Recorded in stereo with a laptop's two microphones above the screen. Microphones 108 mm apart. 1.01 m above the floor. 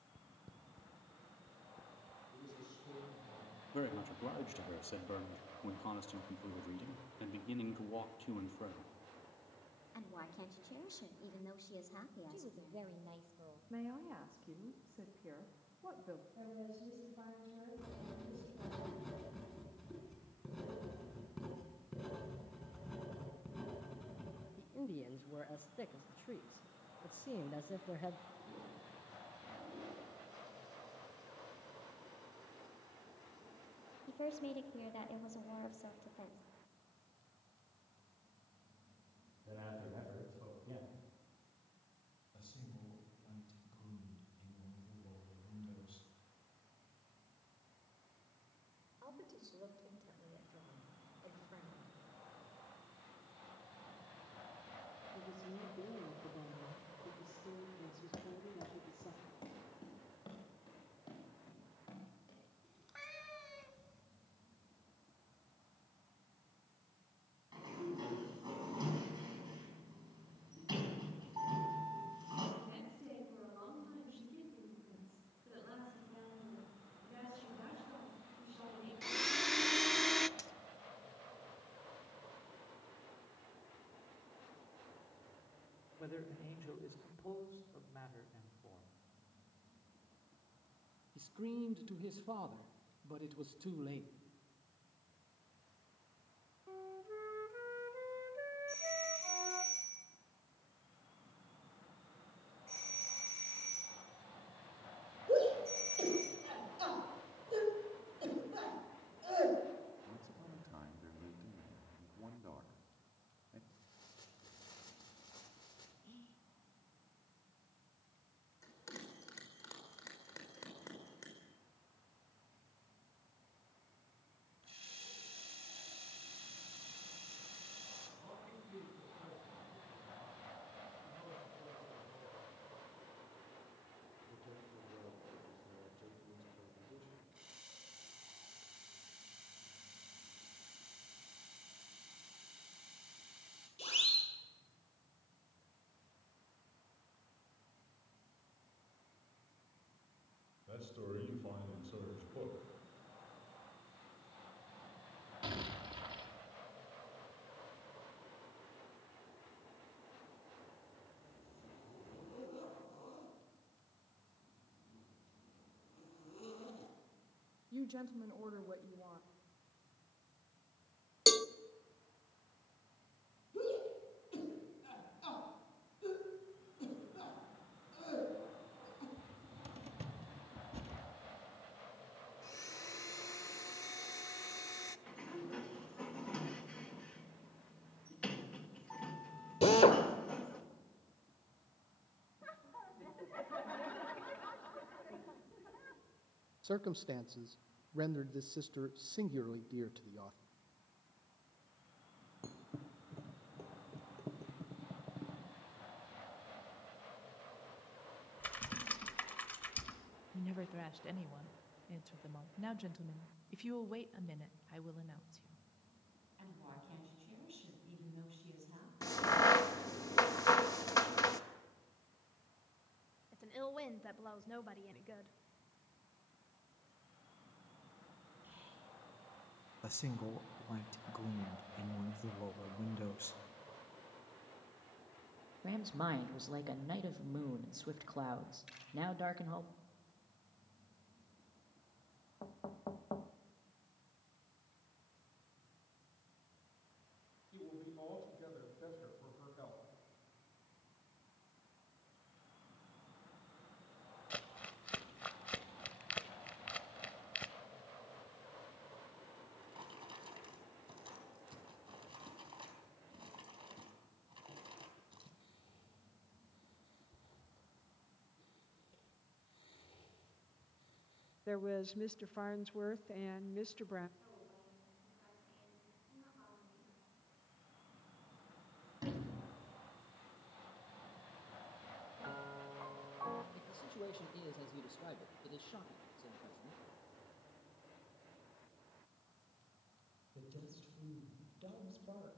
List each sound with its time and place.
0.1 s footsteps: 50° right (ahead or behind), 1.5 m; by 2.2 s 25° right (ahead or behind), 1.2 m
2.3 s a man speaking: 45° left (ahead or behind), 7.5 m
3.7 s a man speaking: 70° left (ahead or behind), 1.4 m
9.9 s a woman speaking: 35° left (ahead or behind), 2 m
12.3 s a woman speaking: 60° right (ahead or behind), 1.4 m
13.7 s a woman speaking: 20° right (ahead or behind), 1.3 m
16.4 s a woman speaking: 60° right (ahead or behind), 7 m
17.8 s writing: centre (ahead or behind), 4.5 m
24.6 s a man speaking: 15° left (ahead or behind), 0.7 m
28.3 s a toilet flushing: 40° right (ahead or behind), 3.5 m
34.1 s a woman speaking: 75° left (ahead or behind), 2 m
39.5 s a man speaking: 45° right (ahead or behind), 7.5 m
42.3 s a man speaking: 55° left (ahead or behind), 5.5 m
49.0 s a woman speaking: 40° right (ahead or behind), 3 m
55.1 s a woman speaking: 45° left (ahead or behind), 2.5 m
58.1 s running footsteps: 45° left (ahead or behind), 2 m
62.6 s a cat meowing: centre (ahead or behind), 1.3 m
67.5 s a sliding door: 45° right (ahead or behind), 5 m
72.6 s a woman speaking: 25° right (ahead or behind), 9 m
79.0 s a blender: 5° left (ahead or behind), 0.7 m
80.4 s a dropped coin: 30° left (ahead or behind), 0.5 m
86.0 s a man speaking: 25° left (ahead or behind), 3 m
91.2 s a man speaking: 55° right (ahead or behind), 1.0 m
96.7 s a flute: 30° right (ahead or behind), 1.1 m
98.7 s a doorbell: 80° right, 9.5 m
105.3 s a shout: 60° right (ahead or behind), 5 m
110.0 s a man speaking: 30° right (ahead or behind), 2 m
113.7 s tearing paper: 45° left (ahead or behind), 4.5 m
116.0 s whispering: 20° left (ahead or behind), 1.2 m
118.6 s a bell: 30° left (ahead or behind), 5 m
124.6 s a running tap: 70° right (ahead or behind), 4 m
128.2 s a man speaking: 15° right (ahead or behind), 8 m
134.2 s a man speaking: 60° right (ahead or behind), 3.5 m
137.3 s a running tap: 10° right (ahead or behind), 3.5 m
143.8 s a siren: 80° left, 5.5 m
150.7 s a man speaking: 85° right, 4.5 m
155.4 s an explosion: 55° right (ahead or behind), 1.9 m
161.2 s a zipper: 80° left, 5 m
167.7 s a woman speaking: 45° right (ahead or behind), 1.9 m
171.3 s a cowbell: centre (ahead or behind), 0.5 m
173.5 s a shout: 65° left (ahead or behind), 8.5 m
179.2 s a cupboard door: 75° right (ahead or behind), 1.2 m
182.4 s a blender: 30° left (ahead or behind), 0.6 m
185.1 s a sliding door: 10° left (ahead or behind), 1.8 m
189.6 s a drill: 85° left, 2 m
192.4 s laughter: 15° left (ahead or behind), 3 m
196.6 s a man speaking: 45° right (ahead or behind), 0.5 m
202.4 s a thud: 25° right (ahead or behind), 2.0 m
208.4 s typing on a keyboard: 20° left (ahead or behind), 1.1 m
210.3 s a woman speaking: 5° right (ahead or behind), 0.9 m
216.4 s a woman speaking: 85° right, 7.5 m
219.0 s a crack: 35° left (ahead or behind), 1.2 m
223.3 s a woman speaking: 5° left (ahead or behind), 0.9 m
228.4 s whispering: 20° right (ahead or behind), 6 m
229.8 s a man speaking: 20° left (ahead or behind), 0.8 m
235.6 s a man speaking: 40° right (ahead or behind), 1.0 m
238.7 s a camera shutter: 5° right (ahead or behind), 9 m
242.4 s knocking: 55° left (ahead or behind), 0.7 m
247.5 s a woman speaking: 45° left (ahead or behind), 6 m
254.3 s crumpling: 15° left (ahead or behind), 0.8 m
259.3 s a drawer: 55° right (ahead or behind), 4 m
265.4 s whispering: 65° left (ahead or behind), 3 m
271.5 s a woman speaking: 10° left (ahead or behind), 0.6 m
274.2 s a woman speaking: 5° right (ahead or behind), 8.5 m
279.0 s a sliding door: 40° right (ahead or behind), 7 m
282.2 s a piano: 25° right (ahead or behind), 1.5 m
283.5 s a man speaking: 50° left (ahead or behind), 1.3 m
290.4 s a woman speaking: 70° right (ahead or behind), 5.5 m